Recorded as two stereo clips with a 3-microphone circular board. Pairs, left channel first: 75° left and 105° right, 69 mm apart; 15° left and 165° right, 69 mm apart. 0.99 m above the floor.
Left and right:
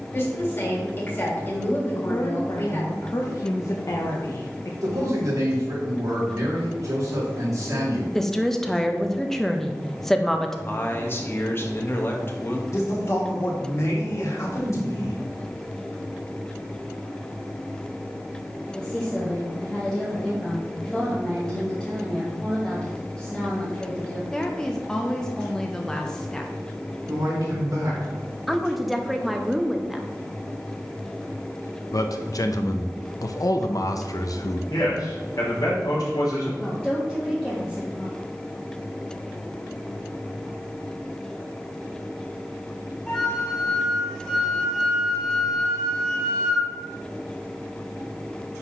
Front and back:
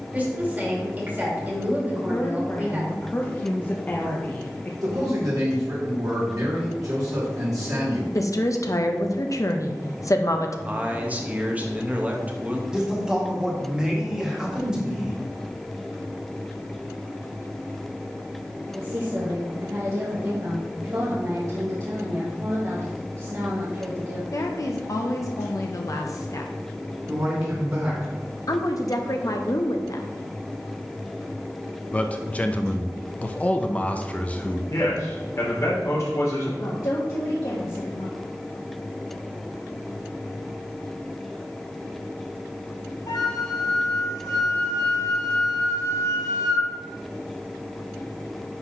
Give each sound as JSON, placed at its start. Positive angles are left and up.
{"t": 0.1, "sound": "a woman speaking", "azimuth_deg": 130, "distance_m": 1.9}
{"t": 1.9, "sound": "a woman speaking", "azimuth_deg": 70, "distance_m": 0.7}
{"t": 4.8, "sound": "a man speaking", "azimuth_deg": -140, "distance_m": 2.5}
{"t": 8.2, "sound": "a woman speaking", "azimuth_deg": -10, "distance_m": 0.7}
{"t": 10.7, "sound": "a man speaking", "azimuth_deg": 130, "distance_m": 1.1}
{"t": 12.7, "sound": "a man speaking", "azimuth_deg": 115, "distance_m": 1.9}
{"t": 18.7, "sound": "a woman speaking", "azimuth_deg": 155, "distance_m": 1.2}
{"t": 24.3, "sound": "a woman speaking", "azimuth_deg": -5, "distance_m": 0.6}
{"t": 27.1, "sound": "a man speaking", "azimuth_deg": -120, "distance_m": 2.0}
{"t": 28.5, "sound": "a woman speaking", "azimuth_deg": -15, "distance_m": 0.8}
{"t": 31.9, "sound": "a man speaking", "azimuth_deg": 80, "distance_m": 0.5}
{"t": 34.7, "sound": "a man speaking", "azimuth_deg": 55, "distance_m": 2.5}
{"t": 36.6, "sound": "a woman speaking", "azimuth_deg": 0, "distance_m": 1.3}
{"t": 43.1, "sound": "a flute", "azimuth_deg": 0, "distance_m": 2.5}